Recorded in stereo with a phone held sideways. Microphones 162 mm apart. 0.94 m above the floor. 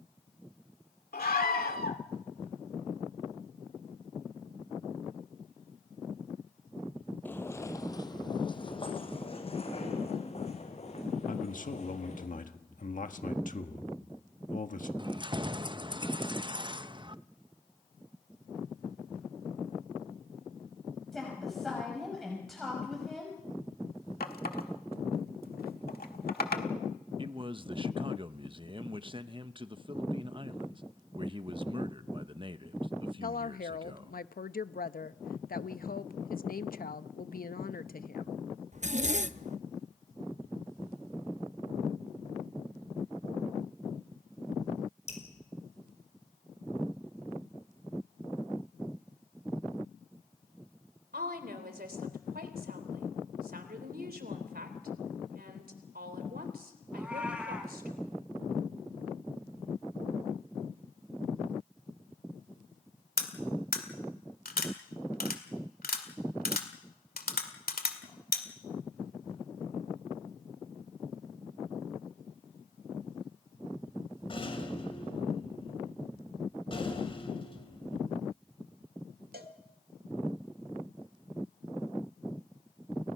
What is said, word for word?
I've been so lonely tonight, and last night too. All this... Sat beside him and talked with him? It was the Chicago Museum which sent him to the Philippine Islands, where he was murdered by the natives a few Tell our Harold, ago. My poor dear brother, that we hope his name child will be an honor to him. All I know is I slept quite soundly, sounder than usual in fact, and all at once I heard a ghost.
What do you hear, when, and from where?
1.1 s a scream: 80° left, 2.5 m
7.2 s footsteps: 10° left (ahead or behind), 1.2 m; by 12.3 s 50° left (ahead or behind), 4 m
11.3 s a man speaking: 60° left (ahead or behind), 1.5 m
15.0 s keys jangling: 30° right (ahead or behind), 0.5 m
21.1 s a woman speaking: centre (ahead or behind), 5.5 m
24.2 s a running tap: 85° left, 1.5 m
27.2 s a man speaking: 35° right (ahead or behind), 0.7 m
33.2 s a woman speaking: 70° left (ahead or behind), 0.7 m
38.7 s a zipper: 50° right (ahead or behind), 0.5 m
45.1 s dripping: 45° left (ahead or behind), 4.5 m
51.1 s a woman speaking: 85° right, 3 m
56.9 s a cat meowing: 10° right (ahead or behind), 4.5 m
63.2 s cutlery clinking: 75° left (ahead or behind), 2 m
68.0 s a splash: 55° left (ahead or behind), 6 m
74.3 s a rattle: 35° left (ahead or behind), 2.5 m
79.3 s a cowbell: 85° right, 1.5 m